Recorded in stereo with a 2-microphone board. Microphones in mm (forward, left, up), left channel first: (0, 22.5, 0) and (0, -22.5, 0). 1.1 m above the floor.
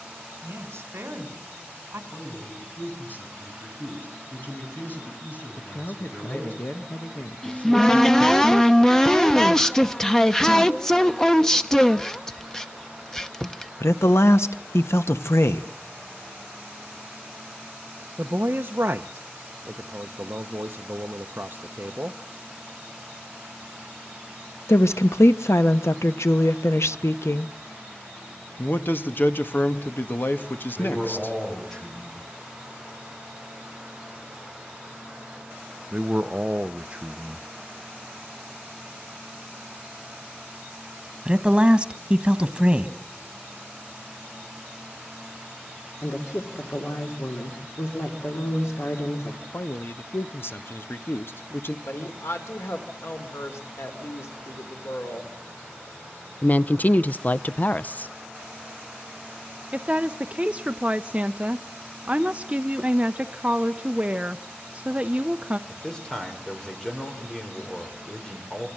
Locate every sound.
0.4 s a woman speaking: 65° right (ahead or behind), 3.5 m
2.1 s a man speaking: 40° left (ahead or behind), 8 m
5.6 s a man speaking: 40° left (ahead or behind), 1.3 m
7.4 s a cupboard door: 15° left (ahead or behind), 0.8 m
13.8 s a man speaking: 80° left, 1.1 m
18.2 s a man speaking: 55° right (ahead or behind), 0.8 m
24.7 s a woman speaking: 85° left, 1.0 m
28.6 s a man speaking: 45° left (ahead or behind), 1.4 m
30.8 s a man speaking: 10° left (ahead or behind), 6.5 m
35.9 s a man speaking: 30° right (ahead or behind), 0.6 m
41.2 s a man speaking: 20° right (ahead or behind), 1.1 m
46.0 s a woman speaking: 85° left, 2.5 m
49.5 s a man speaking: 55° left (ahead or behind), 0.9 m
51.9 s a woman speaking: 75° left (ahead or behind), 3 m
56.4 s a woman speaking: 40° left (ahead or behind), 0.5 m
59.7 s a woman speaking: 25° right (ahead or behind), 0.7 m
65.7 s a man speaking: 15° left (ahead or behind), 4.5 m